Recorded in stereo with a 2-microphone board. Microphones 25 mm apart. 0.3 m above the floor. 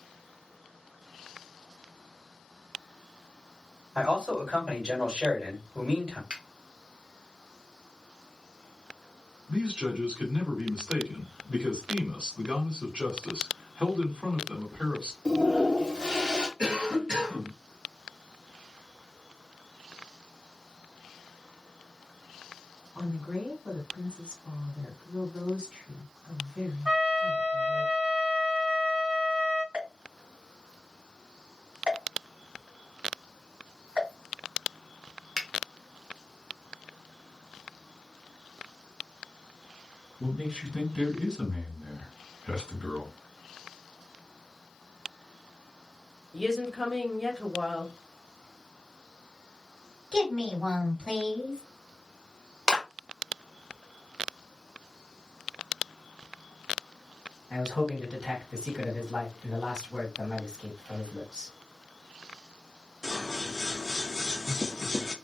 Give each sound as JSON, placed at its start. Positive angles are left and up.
{"t": 4.0, "sound": "a man speaking", "side_deg": -35, "distance_m": 1.8}
{"t": 6.3, "sound": "a finger snap", "side_deg": -30, "distance_m": 1.2}
{"t": 9.5, "sound": "a man speaking", "side_deg": -45, "distance_m": 1.3}
{"t": 15.2, "sound": "a toilet flushing", "side_deg": -35, "distance_m": 0.5}
{"t": 16.6, "sound": "a cough", "side_deg": -35, "distance_m": 2.0}
{"t": 22.9, "sound": "a woman speaking", "side_deg": -40, "distance_m": 1.9}
{"t": 26.9, "sound": "a trumpet", "side_deg": -25, "distance_m": 1.8}
{"t": 29.7, "sound": "a pop", "side_deg": -55, "distance_m": 1.6}
{"t": 35.4, "sound": "a finger snap", "side_deg": -20, "distance_m": 0.7}
{"t": 40.2, "sound": "a man speaking", "side_deg": 25, "distance_m": 1.9}
{"t": 46.3, "sound": "a woman speaking", "side_deg": 5, "distance_m": 0.9}
{"t": 50.1, "sound": "a woman speaking", "side_deg": -40, "distance_m": 1.9}
{"t": 52.7, "sound": "a clap", "side_deg": -35, "distance_m": 1.0}
{"t": 57.5, "sound": "a man speaking", "side_deg": -35, "distance_m": 2.0}
{"t": 63.0, "sound": "scissors", "side_deg": -20, "distance_m": 1.3}